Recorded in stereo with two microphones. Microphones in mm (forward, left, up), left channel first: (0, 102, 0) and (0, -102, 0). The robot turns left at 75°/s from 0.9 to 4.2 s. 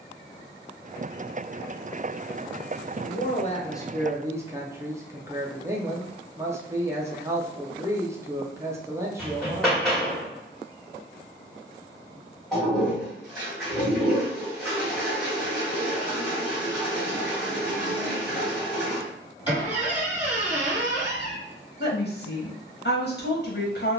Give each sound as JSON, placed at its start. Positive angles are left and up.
{"t": 3.0, "sound": "a man speaking", "azimuth_deg": 75, "distance_m": 0.7}
{"t": 9.2, "sound": "hammering", "side_deg": 0, "distance_m": 1.2}
{"t": 12.5, "sound": "a toilet flushing", "side_deg": 0, "distance_m": 1.5}
{"t": 19.4, "sound": "a squeak", "side_deg": 25, "distance_m": 1.6}
{"t": 21.8, "sound": "a woman speaking", "side_deg": 60, "distance_m": 0.6}